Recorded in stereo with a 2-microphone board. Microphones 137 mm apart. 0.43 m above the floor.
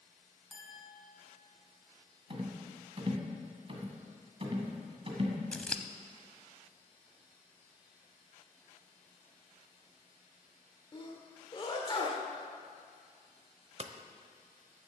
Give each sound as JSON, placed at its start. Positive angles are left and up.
{"t": 0.5, "sound": "a clink", "side_deg": 0, "distance_m": 2.5}
{"t": 2.3, "sound": "a rattle", "side_deg": -40, "distance_m": 1.9}
{"t": 5.5, "sound": "scissors", "side_deg": 5, "distance_m": 0.7}
{"t": 10.9, "sound": "a sneeze", "side_deg": 35, "distance_m": 1.2}
{"t": 13.8, "sound": "hammering", "side_deg": -45, "distance_m": 0.9}